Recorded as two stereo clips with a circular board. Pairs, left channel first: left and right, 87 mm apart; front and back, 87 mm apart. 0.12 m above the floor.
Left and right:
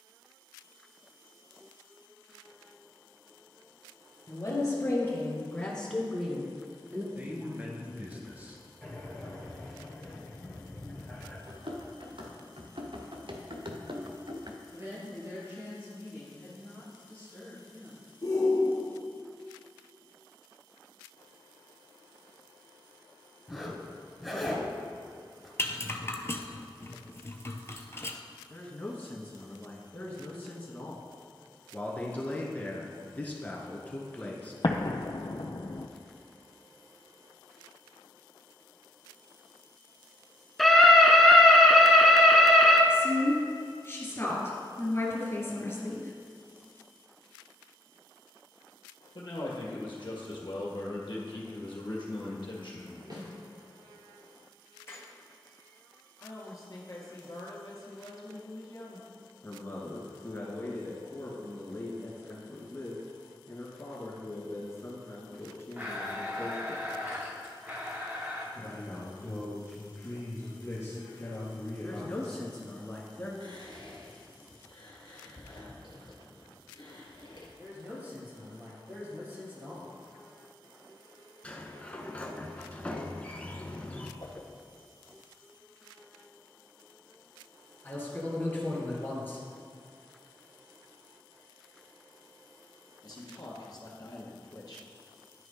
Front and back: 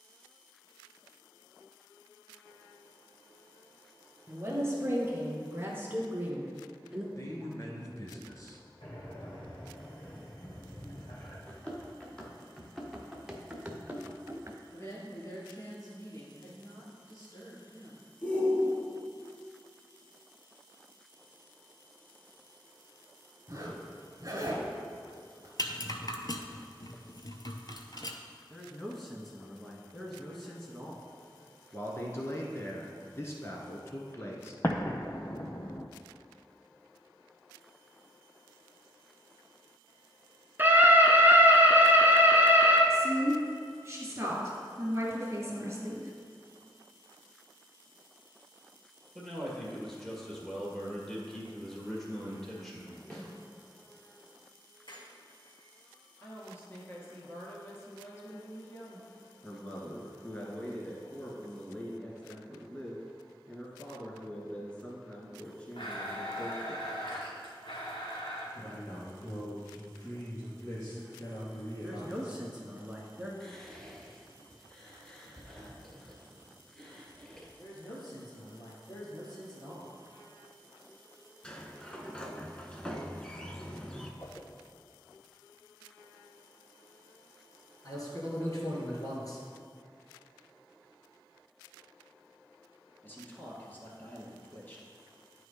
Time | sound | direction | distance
4.3 | a woman speaking | 135° left | 2.0 m
7.1 | a man speaking | 25° right | 1.4 m
8.8 | breathing | straight ahead | 2.5 m
11.5 | running footsteps | 75° right | 2.5 m
14.7 | a woman speaking | 40° right | 3 m
18.2 | a shout | 70° left | 1.9 m
23.5 | a zipper | straight behind | 1.4 m
25.6 | a rattle | 30° left | 0.7 m
28.5 | a man speaking | 75° left | 1.1 m
31.7 | a man speaking | 30° left | 1.3 m
34.6 | an explosion | 60° left | 0.7 m
40.6 | a scream | 170° left | 1.1 m
42.9 | a woman speaking | 140° left | 2 m
49.1 | a man speaking | 80° left | 1.9 m
53.1 | a snare drum | 80° right | 2.5 m
54.9 | a squeak | 30° left | 1.3 m
56.2 | a woman speaking | 55° left | 2 m
59.4 | a man speaking | 65° left | 1.6 m
65.8 | a blender | 20° right | 1.9 m
68.5 | a man speaking | 45° left | 2.5 m
71.8 | a man speaking | 125° left | 1.2 m
73.4 | whispering | 85° left | 1.9 m
77.6 | a man speaking | 20° right | 2.5 m
81.4 | a sliding door | 55° left | 0.7 m
84.2 | a whoosh | 55° left | 1.3 m
87.8 | a man speaking | 25° left | 2 m
93.0 | a man speaking | 65° left | 1.8 m